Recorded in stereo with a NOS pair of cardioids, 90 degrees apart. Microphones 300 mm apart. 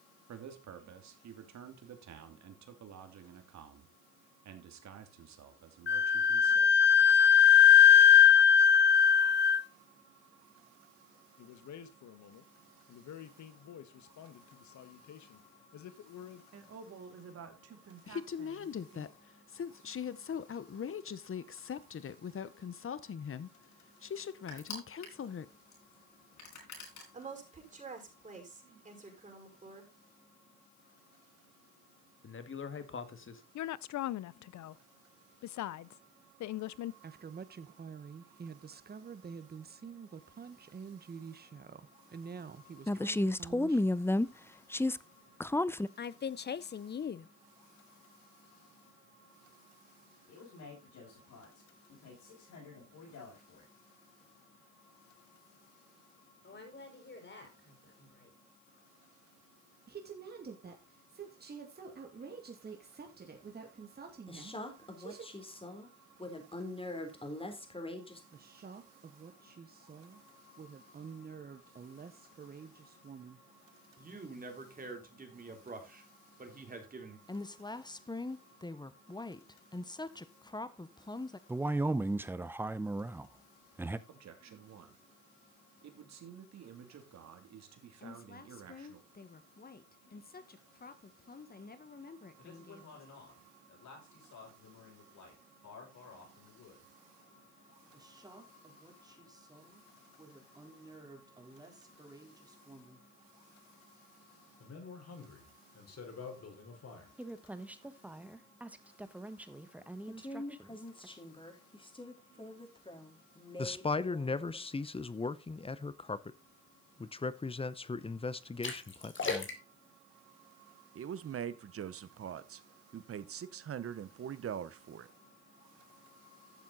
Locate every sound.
0.3 s a man speaking: 65° right, 2.5 m
5.9 s a flute: 35° left, 0.7 m
11.4 s a man speaking: 70° left, 1.7 m
16.5 s a woman speaking: 50° right, 3 m
18.1 s a woman speaking: 45° left, 1.1 m
24.5 s crushing: 70° left, 8 m
27.1 s a woman speaking: 25° right, 6 m
32.2 s a man speaking: 40° left, 2 m
33.5 s a woman speaking: 70° left, 0.6 m
37.0 s a woman speaking: 30° right, 1.2 m
42.9 s a woman speaking: 10° left, 0.5 m
46.0 s a woman speaking: 35° left, 0.6 m
50.3 s a man speaking: 65° left, 6.5 m
56.4 s a woman speaking: 40° left, 5 m
59.9 s a woman speaking: 35° right, 2.5 m
64.3 s a woman speaking: 20° left, 3.5 m
68.3 s a woman speaking: 30° right, 1.3 m
74.0 s a man speaking: 30° right, 3.5 m
77.3 s a woman speaking: 15° left, 1.2 m
81.5 s a man speaking: 5° right, 0.8 m
84.1 s a man speaking: 65° right, 3 m
88.0 s a woman speaking: 30° left, 1.5 m
92.4 s a man speaking: 70° left, 7 m
97.9 s a woman speaking: 15° right, 4 m
104.6 s a man speaking: 55° left, 5 m
107.2 s a woman speaking: 5° right, 1.5 m
110.1 s a woman speaking: 15° left, 3.5 m
113.6 s a man speaking: 20° left, 0.7 m
118.6 s a splash: 40° left, 2.5 m
121.0 s a man speaking: 50° right, 1.1 m